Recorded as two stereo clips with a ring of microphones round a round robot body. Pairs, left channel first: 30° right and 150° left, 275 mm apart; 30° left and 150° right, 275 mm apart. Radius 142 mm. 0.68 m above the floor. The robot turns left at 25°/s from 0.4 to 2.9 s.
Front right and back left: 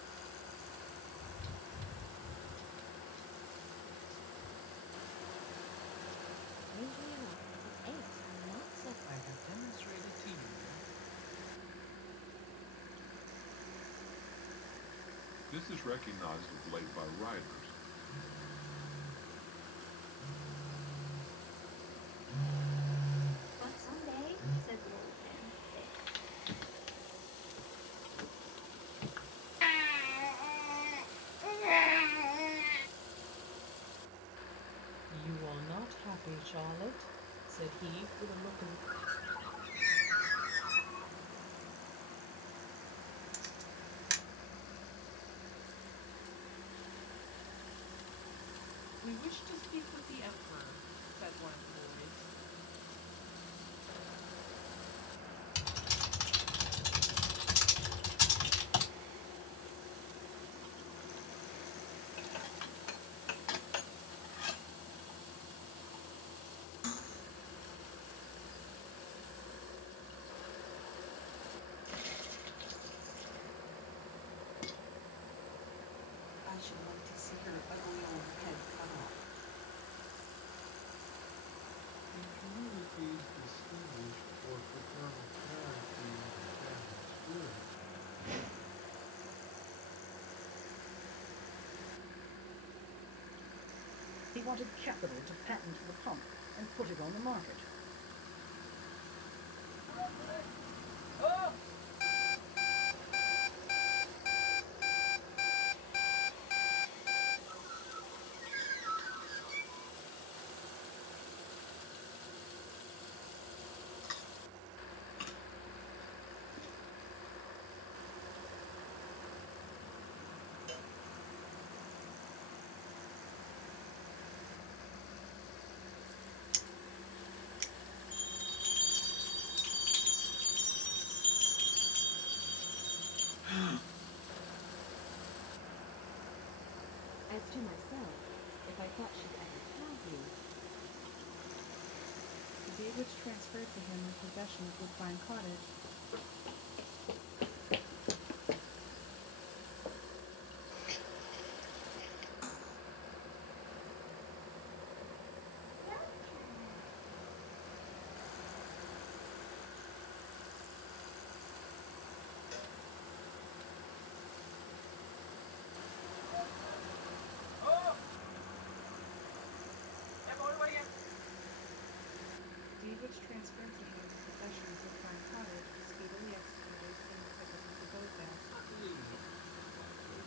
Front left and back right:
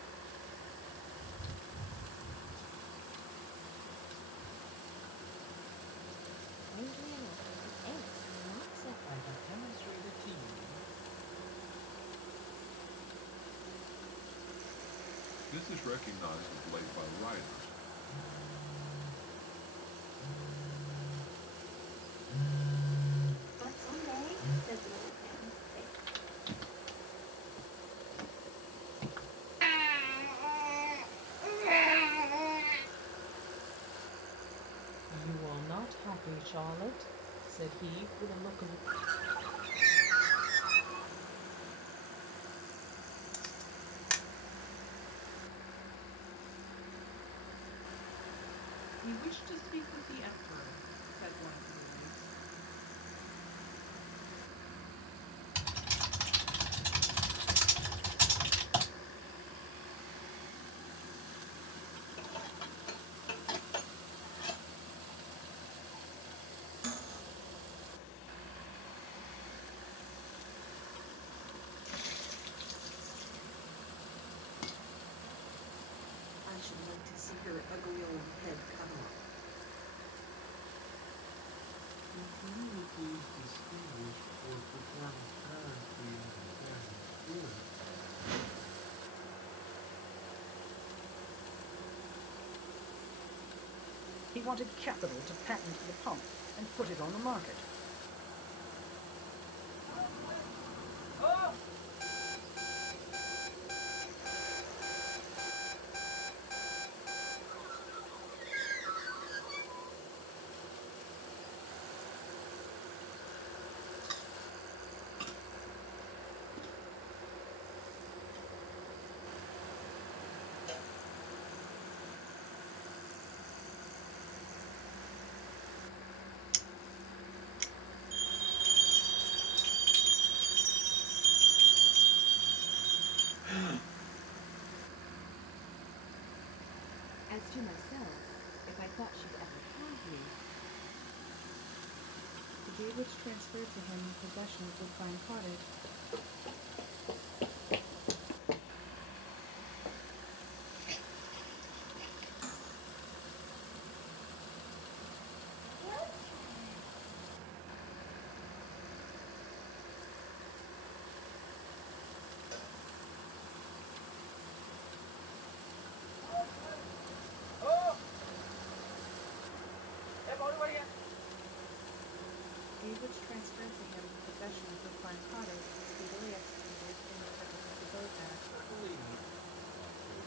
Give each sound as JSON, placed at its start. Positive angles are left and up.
{"t": 1.2, "sound": "chewing", "azimuth_deg": -5, "distance_m": 2.5}
{"t": 6.7, "sound": "a woman speaking", "azimuth_deg": 5, "distance_m": 0.5}
{"t": 9.1, "sound": "a man speaking", "azimuth_deg": -45, "distance_m": 1.2}
{"t": 15.5, "sound": "a man speaking", "azimuth_deg": 55, "distance_m": 1.0}
{"t": 18.1, "sound": "a phone buzzing", "azimuth_deg": 50, "distance_m": 1.0}
{"t": 23.6, "sound": "a woman speaking", "azimuth_deg": -55, "distance_m": 2.0}
{"t": 25.9, "sound": "a crack", "azimuth_deg": -70, "distance_m": 1.4}
{"t": 29.6, "sound": "a baby crying", "azimuth_deg": -95, "distance_m": 1.4}
{"t": 35.1, "sound": "a woman speaking", "azimuth_deg": 165, "distance_m": 0.9}
{"t": 38.9, "sound": "a bird", "azimuth_deg": -110, "distance_m": 0.5}
{"t": 43.3, "sound": "a camera shutter", "azimuth_deg": 115, "distance_m": 0.5}
{"t": 49.0, "sound": "a woman speaking", "azimuth_deg": -15, "distance_m": 1.3}
{"t": 55.5, "sound": "typing on a keyboard", "azimuth_deg": -65, "distance_m": 1.9}
{"t": 62.2, "sound": "dishes clattering", "azimuth_deg": -45, "distance_m": 0.8}
{"t": 66.8, "sound": "cutlery clinking", "azimuth_deg": -90, "distance_m": 2.0}
{"t": 71.8, "sound": "a crack", "azimuth_deg": 70, "distance_m": 0.9}
{"t": 74.6, "sound": "dishes clattering", "azimuth_deg": 35, "distance_m": 0.6}
{"t": 76.5, "sound": "a woman speaking", "azimuth_deg": -85, "distance_m": 2.0}
{"t": 82.1, "sound": "a man speaking", "azimuth_deg": -40, "distance_m": 2.5}
{"t": 88.2, "sound": "a whoosh", "azimuth_deg": -155, "distance_m": 0.5}
{"t": 94.3, "sound": "a man speaking", "azimuth_deg": 125, "distance_m": 0.9}
{"t": 99.9, "sound": "a shout", "azimuth_deg": 20, "distance_m": 0.9}
{"t": 102.0, "sound": "an alarm clock", "azimuth_deg": -55, "distance_m": 1.8}
{"t": 107.5, "sound": "a bird", "azimuth_deg": 120, "distance_m": 1.4}
{"t": 114.0, "sound": "chewing", "azimuth_deg": -80, "distance_m": 1.4}
{"t": 120.7, "sound": "a cowbell", "azimuth_deg": 125, "distance_m": 1.2}
{"t": 126.5, "sound": "scissors", "azimuth_deg": 165, "distance_m": 0.6}
{"t": 128.1, "sound": "a bell", "azimuth_deg": -90, "distance_m": 1.8}
{"t": 133.4, "sound": "a gasp", "azimuth_deg": -50, "distance_m": 1.7}
{"t": 137.3, "sound": "a woman speaking", "azimuth_deg": 30, "distance_m": 0.9}
{"t": 142.7, "sound": "a woman speaking", "azimuth_deg": -90, "distance_m": 0.6}
{"t": 145.8, "sound": "running footsteps", "azimuth_deg": -65, "distance_m": 1.4}
{"t": 150.7, "sound": "a hiss", "azimuth_deg": -80, "distance_m": 1.2}
{"t": 152.4, "sound": "cutlery clinking", "azimuth_deg": -60, "distance_m": 2.0}
{"t": 155.8, "sound": "a child speaking", "azimuth_deg": 125, "distance_m": 1.4}
{"t": 162.5, "sound": "a cowbell", "azimuth_deg": -75, "distance_m": 1.4}
{"t": 166.2, "sound": "a shout", "azimuth_deg": -50, "distance_m": 1.7}
{"t": 172.7, "sound": "a woman speaking", "azimuth_deg": 110, "distance_m": 0.9}
{"t": 178.4, "sound": "a man speaking", "azimuth_deg": -45, "distance_m": 2.0}